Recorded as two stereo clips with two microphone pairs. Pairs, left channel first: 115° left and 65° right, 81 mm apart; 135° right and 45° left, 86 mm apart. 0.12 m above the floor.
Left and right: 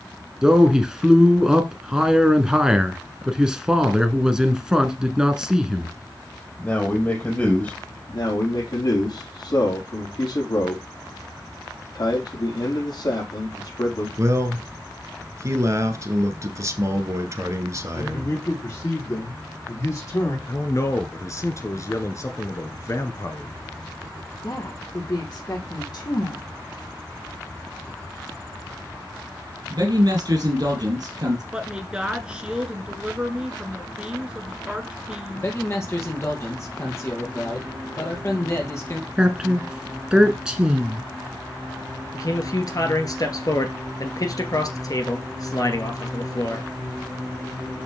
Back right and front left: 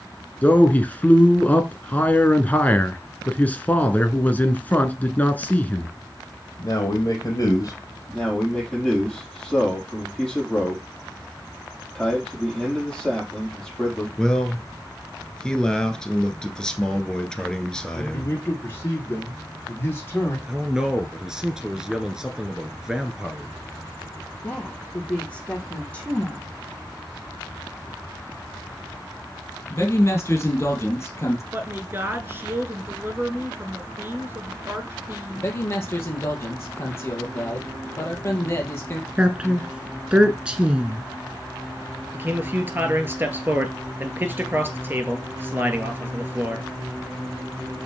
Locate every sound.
0.4 s a man speaking: 125° right, 1.1 m
6.6 s a man speaking: 175° right, 3.5 m
8.1 s a man speaking: 140° left, 4.5 m
14.2 s a man speaking: 60° right, 1.4 m
17.9 s a man speaking: 160° left, 6 m
20.5 s a man speaking: 120° left, 1.4 m
24.4 s a woman speaking: 150° left, 5 m
29.7 s a man speaking: 80° right, 3.5 m
31.5 s a woman speaking: 5° left, 1.4 m
35.4 s a man speaking: 170° left, 3 m
39.2 s a woman speaking: 5° right, 1.1 m
42.1 s a man speaking: 100° left, 1.7 m